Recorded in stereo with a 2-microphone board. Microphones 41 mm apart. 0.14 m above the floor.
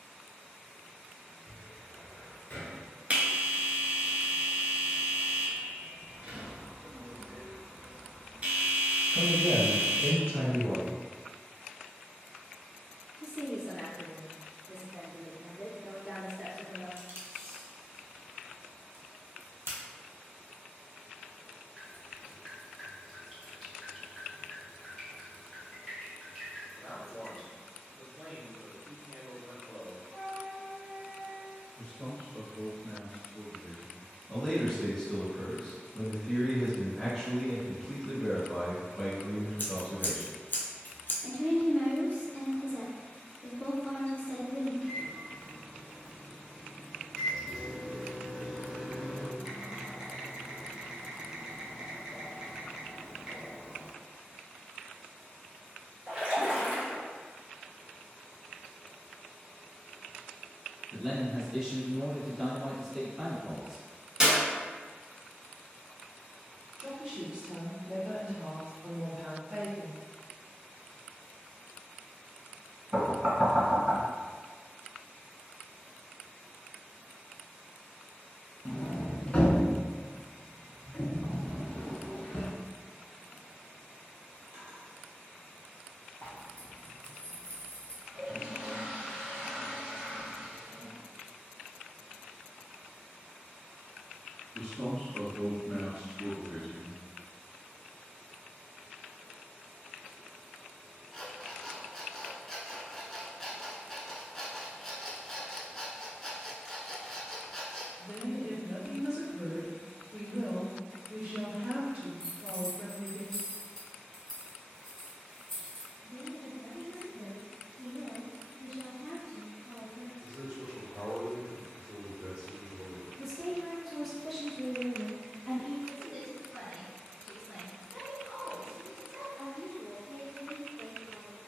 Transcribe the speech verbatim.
Come again, anytime you want. To see you some afternoon, Miss Bentley admitted, going down the steps of the road. Round one. The flames of the two candles went low. Response of both masts will be. A later stage still occurs, when the theory has been actually and completely verified by agreement with observation. Entering Marius and Cosette, with both arms extended beneath. Lenin has issued an order to dynamite the state bank vaults. Drop a shoe's tongue, never and half on one pound bacon. Response of both masts will be. Then, if nothing has occurred, we will, we shall have to call friendly gates. Then, if nothing has occurred, we will, we shall have to call friendly gates. Is there social power to control the death situation? The state ranks were sufficiently limited, and he visited the funny, she explained. I think always, our usual, they really think about it.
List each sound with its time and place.
1.5 s a cupboard door: 50° left (ahead or behind), 0.9 m
3.1 s a bell: 35° right (ahead or behind), 0.5 m
9.1 s a man speaking: 45° right (ahead or behind), 1.4 m
13.2 s a woman speaking: 20° right (ahead or behind), 1.2 m
17.0 s tape being pulled: 80° right, 0.7 m
21.8 s dripping: 5° left (ahead or behind), 1.3 m
26.8 s a man speaking: 35° right (ahead or behind), 1.6 m
30.1 s a flute: 45° right (ahead or behind), 0.9 m
31.8 s a man speaking: 10° left (ahead or behind), 1.2 m
34.3 s a man speaking: 10° left (ahead or behind), 1.1 m
39.6 s scissors: 55° left (ahead or behind), 0.6 m
41.2 s a woman speaking: 35° left (ahead or behind), 1.3 m
44.8 s a microwave: 5° left (ahead or behind), 1.3 m
49.4 s typing on a keyboard: 20° right (ahead or behind), 0.7 m
56.1 s a splash: 25° right (ahead or behind), 1.6 m
60.9 s a man speaking: 10° right (ahead or behind), 1.3 m
64.2 s a clap: 15° right (ahead or behind), 1.1 m
66.8 s a woman speaking: 30° right (ahead or behind), 1.2 m
72.9 s knocking: 45° right (ahead or behind), 1.8 m
78.7 s a sliding door: 30° left (ahead or behind), 0.5 m
84.5 s a drawer: 70° right (ahead or behind), 1.0 m
86.2 s a zipper: 35° left (ahead or behind), 0.7 m
88.0 s a toilet flushing: 25° right (ahead or behind), 1.7 m
94.5 s a man speaking: 15° left (ahead or behind), 1.5 m
101.1 s an alarm clock: 10° left (ahead or behind), 0.7 m
108.0 s a woman speaking: 30° right (ahead or behind), 1.4 m
112.2 s keys jangling: 10° left (ahead or behind), 0.9 m
116.0 s a woman speaking: 15° left (ahead or behind), 1.8 m
120.2 s a man speaking: 25° right (ahead or behind), 1.7 m
123.2 s a woman speaking: 5° right (ahead or behind), 1.1 m
125.9 s a woman speaking: 20° right (ahead or behind), 1.5 m
129.4 s a woman speaking: 20° right (ahead or behind), 1.8 m